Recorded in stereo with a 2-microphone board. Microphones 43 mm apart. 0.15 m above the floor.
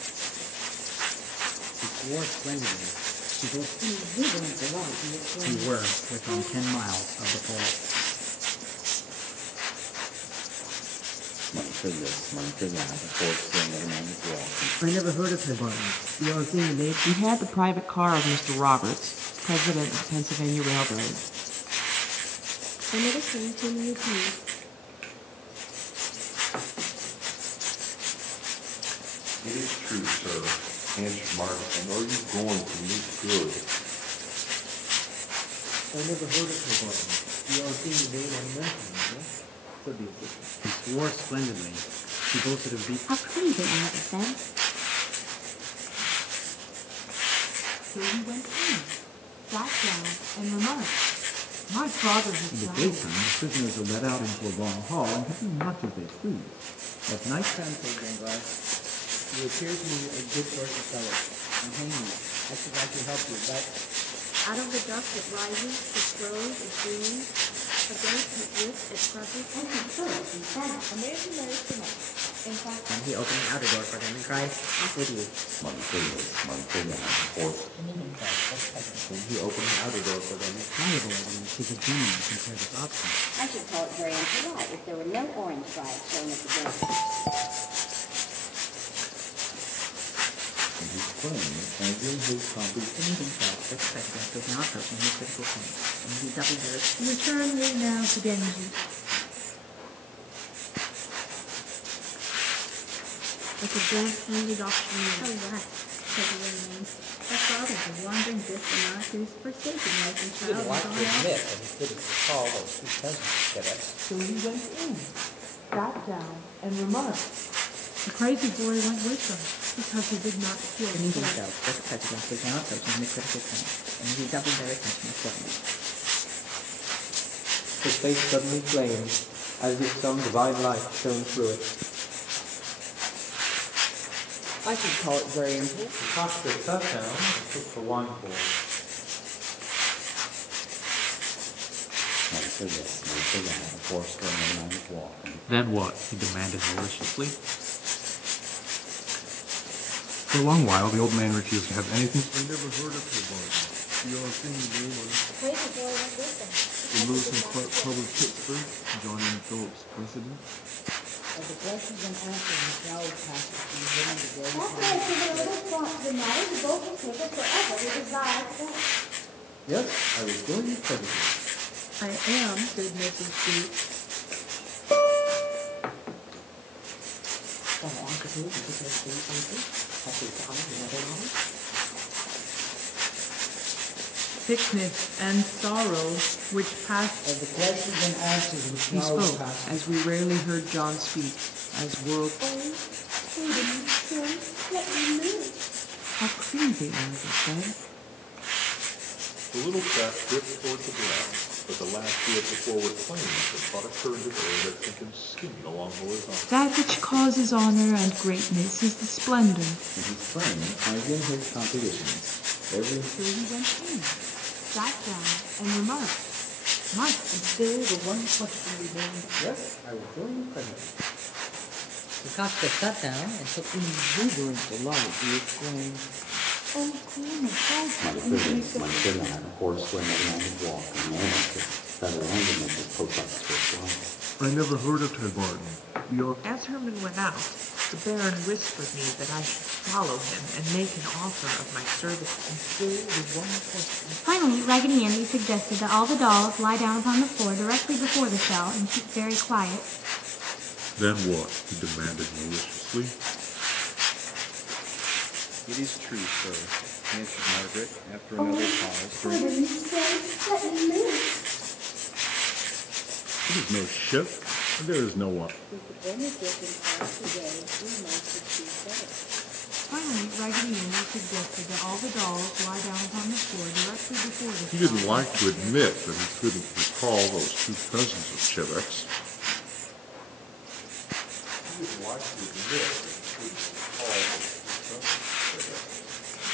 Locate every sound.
1.8 s a man speaking: 25° left (ahead or behind), 1.9 m
3.8 s a woman speaking: 35° left (ahead or behind), 4.5 m
5.5 s a man speaking: 40° left (ahead or behind), 1.5 m
11.5 s a man speaking: 10° left (ahead or behind), 3.5 m
14.8 s a man speaking: 25° right (ahead or behind), 1.7 m
17.1 s a woman speaking: 20° right (ahead or behind), 1.3 m
22.9 s a woman speaking: 60° left (ahead or behind), 2.5 m
29.4 s a man speaking: 25° left (ahead or behind), 9 m
31.7 s a man speaking: 70° left (ahead or behind), 4.5 m
35.9 s a man speaking: 50° left (ahead or behind), 4 m
40.6 s a man speaking: 35° left (ahead or behind), 1.6 m
43.1 s a woman speaking: 30° right (ahead or behind), 1.7 m
48.0 s a woman speaking: 10° left (ahead or behind), 1.8 m
52.5 s a man speaking: 40° left (ahead or behind), 2 m
57.5 s a man speaking: 60° right (ahead or behind), 3.5 m
64.5 s a woman speaking: 50° right (ahead or behind), 2.0 m
69.5 s a woman speaking: 45° left (ahead or behind), 9 m
70.9 s a woman speaking: 50° left (ahead or behind), 3.5 m
72.9 s a man speaking: 50° left (ahead or behind), 2.5 m
75.6 s a man speaking: 70° left (ahead or behind), 7.5 m
77.8 s a man speaking: 40° left (ahead or behind), 6.5 m
79.1 s a man speaking: 35° left (ahead or behind), 3.5 m
80.7 s a man speaking: 35° right (ahead or behind), 1.3 m
83.4 s a woman speaking: 15° left (ahead or behind), 4.5 m
86.8 s a doorbell: 40° left (ahead or behind), 3 m
90.8 s a man speaking: 20° left (ahead or behind), 4 m
93.0 s a man speaking: 35° right (ahead or behind), 2.5 m
97.0 s a woman speaking: 35° right (ahead or behind), 2.5 m
103.6 s a woman speaking: 5° right (ahead or behind), 2 m
105.2 s a woman speaking: centre (ahead or behind), 2.5 m
110.4 s a man speaking: 35° right (ahead or behind), 4 m
114.1 s a woman speaking: 35° left (ahead or behind), 5 m
118.1 s a woman speaking: 25° right (ahead or behind), 1.7 m
120.9 s a man speaking: 50° left (ahead or behind), 2.5 m
127.8 s a man speaking: 55° left (ahead or behind), 5 m
134.6 s a woman speaking: 25° left (ahead or behind), 4 m
136.0 s a man speaking: 55° left (ahead or behind), 9.5 m
142.3 s a man speaking: 10° left (ahead or behind), 4.5 m
145.5 s a man speaking: 25° left (ahead or behind), 1.2 m
150.3 s a man speaking: 30° left (ahead or behind), 1.1 m
152.3 s a man speaking: 40° right (ahead or behind), 2.5 m
155.3 s a woman speaking: 20° right (ahead or behind), 4 m
156.9 s a man speaking: centre (ahead or behind), 1.4 m
161.3 s a man speaking: 60° left (ahead or behind), 4 m
164.5 s a woman speaking: 75° left (ahead or behind), 8 m
169.7 s a man speaking: 30° left (ahead or behind), 6 m
172.0 s a woman speaking: 50° right (ahead or behind), 1.7 m
174.9 s a guitar: 65° left (ahead or behind), 4.5 m
177.8 s a woman speaking: 70° left (ahead or behind), 4.5 m
184.5 s a woman speaking: 5° right (ahead or behind), 1.9 m
187.2 s a man speaking: 10° left (ahead or behind), 8 m
188.9 s a woman speaking: 15° right (ahead or behind), 1.4 m
192.4 s a woman speaking: 10° right (ahead or behind), 5 m
196.2 s a woman speaking: centre (ahead or behind), 1.1 m
199.5 s a man speaking: 35° left (ahead or behind), 5.5 m
206.5 s a woman speaking: 10° left (ahead or behind), 1.2 m
210.0 s a man speaking: 25° left (ahead or behind), 5 m
213.2 s a woman speaking: 25° right (ahead or behind), 1.7 m
217.3 s a man speaking: 10° right (ahead or behind), 3.5 m
219.4 s a man speaking: 75° left (ahead or behind), 8 m
222.2 s a man speaking: 10° left (ahead or behind), 2.5 m
223.7 s a woman speaking: 25° right (ahead or behind), 3 m
228.0 s a man speaking: 35° left (ahead or behind), 6 m
234.4 s a man speaking: 35° left (ahead or behind), 1.8 m
236.4 s a woman speaking: 30° right (ahead or behind), 1.9 m
242.5 s a man speaking: 40° left (ahead or behind), 3.5 m
244.3 s a woman speaking: 30° right (ahead or behind), 1.4 m
251.0 s a man speaking: 20° right (ahead or behind), 1.5 m
255.7 s a man speaking: 35° right (ahead or behind), 2 m
258.4 s a woman speaking: 80° left, 9.5 m
263.5 s a man speaking: 45° left (ahead or behind), 1.5 m
265.6 s a woman speaking: 5° right (ahead or behind), 4 m
269.9 s a woman speaking: 15° left (ahead or behind), 1.5 m
274.7 s a man speaking: 30° left (ahead or behind), 1.5 m
281.7 s a man speaking: 65° left (ahead or behind), 10 m